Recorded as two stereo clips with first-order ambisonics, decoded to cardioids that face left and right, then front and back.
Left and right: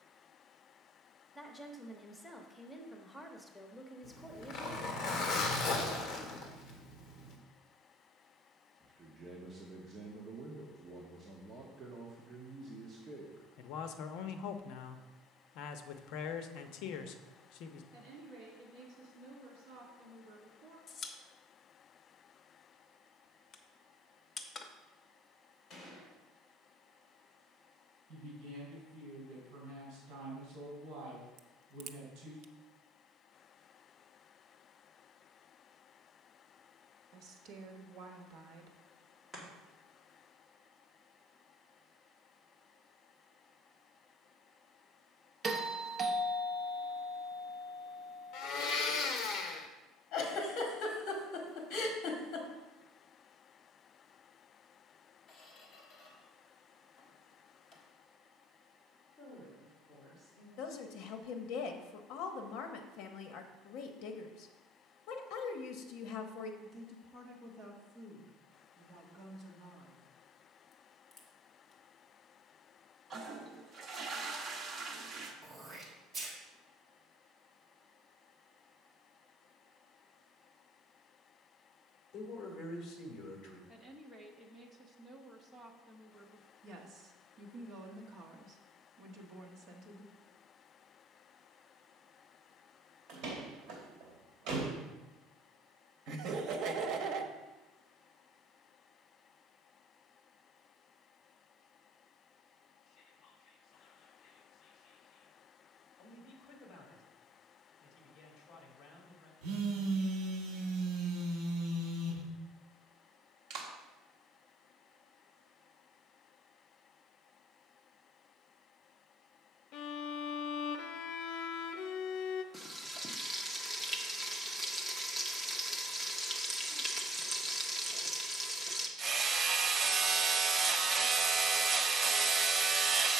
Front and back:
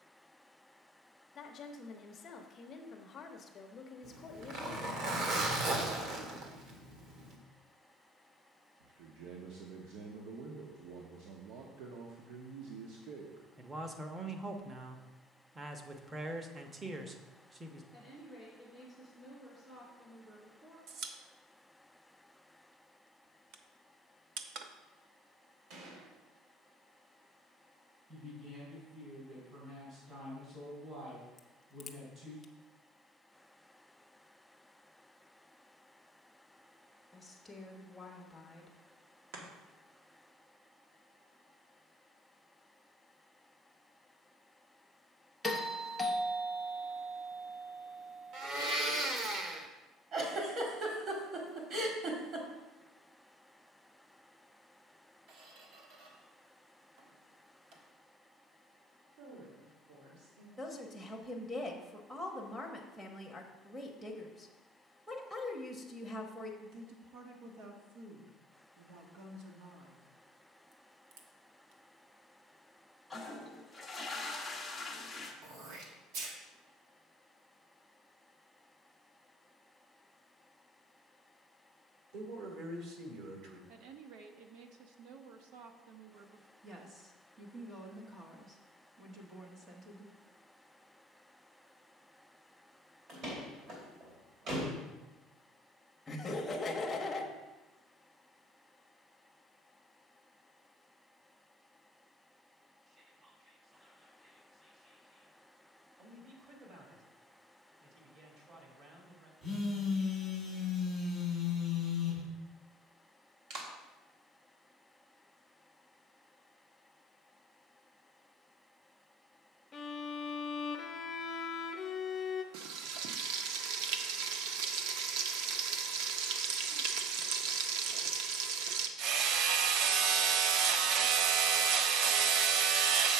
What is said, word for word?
That gentleman himself came in from Harvestville looking as courtly as Jameson examined the windows. One was unlocked and offered an easy escape. It was her only hope now, as with prayers and tears she was... At any rate, it makes us know we're soft when we were before. He began to fear that perhaps Dinah's old life would have too... I stared wild-eyed. Those are to help him dig, for all the Marmot family are great diggers. What other use do you have for it? They departed without food, without guns or knives. They wore a very singular treatment. At any rate, it makes us know worse off than we were before. Yes, you can go in the cars. Winterbourne assented. Only be quick about it. As he began trotting round and round.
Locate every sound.
1.4 s a woman speaking: 15° left, 0.9 m
4.0 s a zipper: 145° left, 1.7 m
8.8 s a man speaking: 165° right, 1.1 m
13.6 s a man speaking: 105° left, 0.7 m
17.9 s a woman speaking: 110° right, 2 m
20.9 s a pop: 150° left, 0.7 m
25.7 s a gunshot: 155° left, 3 m
28.1 s a woman speaking: 125° right, 3.5 m
31.4 s a crack: 70° right, 0.6 m
37.1 s a woman speaking: 85° right, 1.2 m
39.3 s chopping: straight behind, 1.7 m
45.4 s a doorbell: 90° right, 0.8 m
48.3 s a blender: 130° left, 1.1 m
50.1 s a giggle: 125° left, 1.7 m
55.3 s a squeak: 150° left, 1.5 m
59.2 s a woman speaking: 165° left, 2 m
60.6 s a woman speaking: 95° left, 0.9 m
66.6 s a woman speaking: 165° right, 1.7 m
70.7 s a crack: 160° left, 1.2 m
73.1 s a toilet flushing: 85° right, 1.0 m
75.4 s throat clearing: 160° right, 1.4 m
82.1 s a man speaking: 140° left, 1.8 m
83.7 s a woman speaking: 170° right, 0.9 m
86.6 s a woman speaking: 125° right, 1.3 m
93.1 s a door slam: 130° right, 3 m
96.1 s laughter: 75° right, 1.1 m
102.8 s whispering: 115° left, 1.5 m
106.0 s a man speaking: 135° left, 2 m
109.4 s a phone buzzing: 100° right, 1.6 m
113.5 s a clap: 140° right, 1.5 m
119.7 s a violin: 65° left, 0.5 m
122.5 s frying: straight behind, 0.7 m
129.0 s hammering: 160° right, 0.5 m